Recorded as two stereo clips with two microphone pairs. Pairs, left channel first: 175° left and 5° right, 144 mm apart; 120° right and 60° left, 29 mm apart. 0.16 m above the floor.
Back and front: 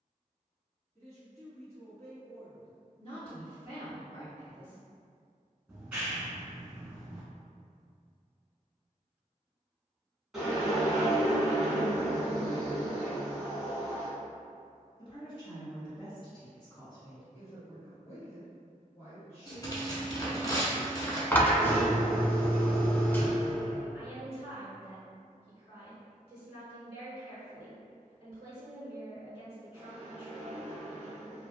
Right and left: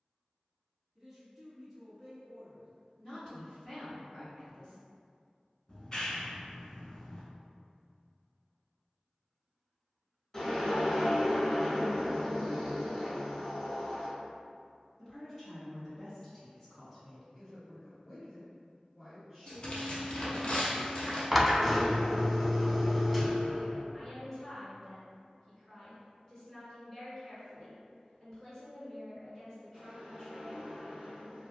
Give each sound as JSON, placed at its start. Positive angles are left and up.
{"t": 0.9, "sound": "a man speaking", "azimuth_deg": 120, "distance_m": 1.6}
{"t": 3.0, "sound": "a woman speaking", "azimuth_deg": 175, "distance_m": 1.9}
{"t": 5.7, "sound": "a clap", "azimuth_deg": -80, "distance_m": 0.9}
{"t": 10.3, "sound": "a whoosh", "azimuth_deg": -85, "distance_m": 0.9}
{"t": 15.0, "sound": "a woman speaking", "azimuth_deg": 155, "distance_m": 1.3}
{"t": 17.4, "sound": "a woman speaking", "azimuth_deg": 155, "distance_m": 1.7}
{"t": 19.5, "sound": "tearing paper", "azimuth_deg": -145, "distance_m": 0.7}
{"t": 21.3, "sound": "a drill", "azimuth_deg": 125, "distance_m": 0.6}
{"t": 23.9, "sound": "a woman speaking", "azimuth_deg": 170, "distance_m": 1.9}
{"t": 29.7, "sound": "a whoosh", "azimuth_deg": 85, "distance_m": 1.8}